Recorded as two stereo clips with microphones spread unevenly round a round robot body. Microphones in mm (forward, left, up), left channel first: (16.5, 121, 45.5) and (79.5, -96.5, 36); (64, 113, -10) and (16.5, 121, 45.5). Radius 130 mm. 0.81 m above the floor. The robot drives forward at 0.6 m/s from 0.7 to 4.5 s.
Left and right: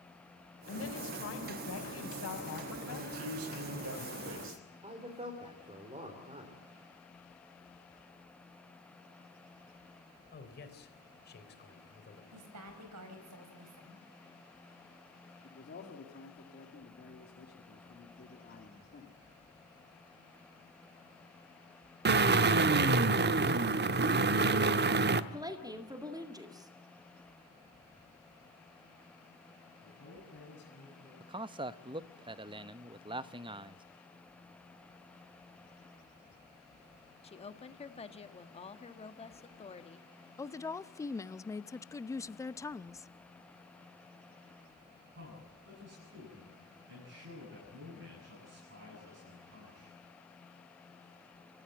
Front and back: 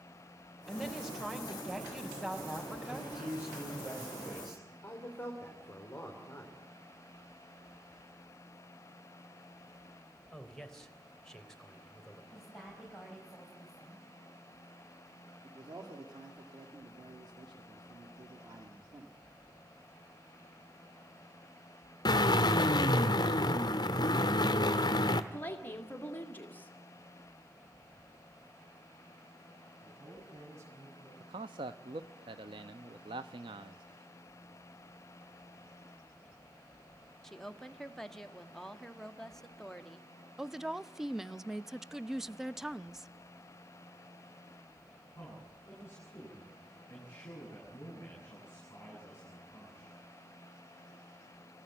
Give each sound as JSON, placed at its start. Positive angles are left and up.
{"t": 0.7, "sound": "a woman speaking", "azimuth_deg": 75, "distance_m": 4.0}
{"t": 2.9, "sound": "a man speaking", "azimuth_deg": -100, "distance_m": 4.0}
{"t": 4.8, "sound": "a man speaking", "azimuth_deg": -15, "distance_m": 3.5}
{"t": 10.3, "sound": "a man speaking", "azimuth_deg": 60, "distance_m": 3.5}
{"t": 12.3, "sound": "a woman speaking", "azimuth_deg": -90, "distance_m": 4.5}
{"t": 15.4, "sound": "a man speaking", "azimuth_deg": 155, "distance_m": 2.5}
{"t": 22.1, "sound": "a drill", "azimuth_deg": -30, "distance_m": 0.8}
{"t": 25.3, "sound": "a woman speaking", "azimuth_deg": 0, "distance_m": 2.5}
{"t": 29.8, "sound": "a man speaking", "azimuth_deg": 155, "distance_m": 7.0}
{"t": 31.2, "sound": "a man speaking", "azimuth_deg": -140, "distance_m": 0.6}
{"t": 37.2, "sound": "a woman speaking", "azimuth_deg": 45, "distance_m": 1.8}
{"t": 40.4, "sound": "a woman speaking", "azimuth_deg": 30, "distance_m": 0.8}
{"t": 45.1, "sound": "a man speaking", "azimuth_deg": -40, "distance_m": 9.0}